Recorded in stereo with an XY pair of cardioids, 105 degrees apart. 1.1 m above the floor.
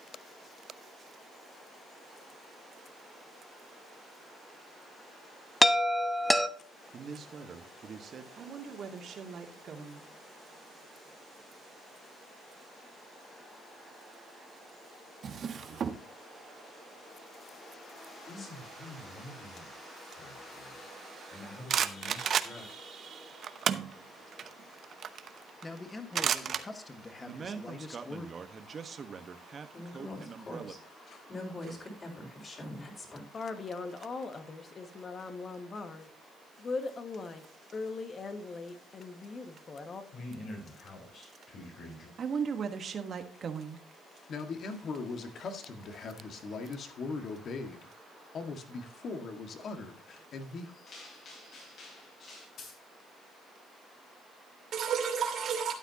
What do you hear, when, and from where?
5.6 s a chime: 5° left, 0.9 m
6.9 s a man speaking: 45° right, 1.5 m
8.4 s a woman speaking: 55° right, 2.5 m
15.2 s a drawer: 50° right, 0.9 m
18.3 s a man speaking: 40° left, 5 m
21.7 s a rattle: 50° right, 0.8 m
25.6 s a man speaking: 25° left, 1.6 m
27.3 s a man speaking: 40° right, 1.2 m
29.7 s a woman speaking: 35° left, 4.5 m
33.3 s a woman speaking: 40° left, 1.7 m
40.1 s a man speaking: 65° left, 4.5 m
42.2 s a woman speaking: 45° right, 1.3 m
44.3 s a man speaking: 55° left, 1.8 m
50.9 s footsteps: 60° left, 6.5 m
52.6 s a dropped coin: 60° left, 3.5 m
54.7 s dripping: 60° right, 2.5 m